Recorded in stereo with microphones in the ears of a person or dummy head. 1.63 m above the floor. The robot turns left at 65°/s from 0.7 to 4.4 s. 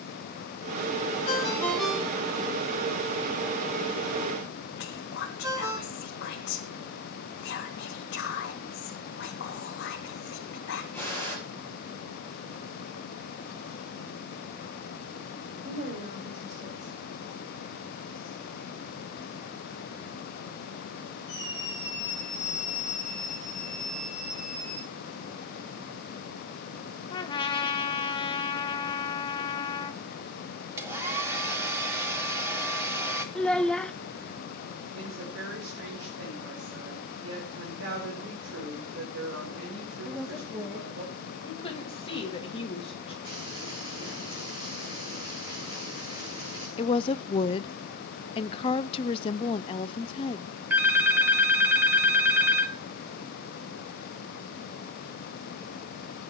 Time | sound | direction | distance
1.3 | a ringtone | 40° left (ahead or behind) | 3 m
4.8 | whispering | 60° left (ahead or behind) | 1.1 m
10.9 | a gunshot | 10° left (ahead or behind) | 8.5 m
15.6 | a woman speaking | 25° right (ahead or behind) | 7.5 m
21.3 | a scream | 30° left (ahead or behind) | 10 m
27.1 | a trumpet | 25° left (ahead or behind) | 1.1 m
30.8 | a hair dryer | 10° right (ahead or behind) | 3.5 m
33.4 | a child speaking | 5° left (ahead or behind) | 0.8 m
35.0 | a woman speaking | 75° right (ahead or behind) | 4.5 m
40.0 | a woman speaking | 5° left (ahead or behind) | 2.5 m
41.4 | a woman speaking | 25° left (ahead or behind) | 2.5 m
43.2 | frying | 25° right (ahead or behind) | 9.5 m
46.8 | a woman speaking | 35° left (ahead or behind) | 0.6 m
50.7 | a phone ringing | 10° right (ahead or behind) | 2.0 m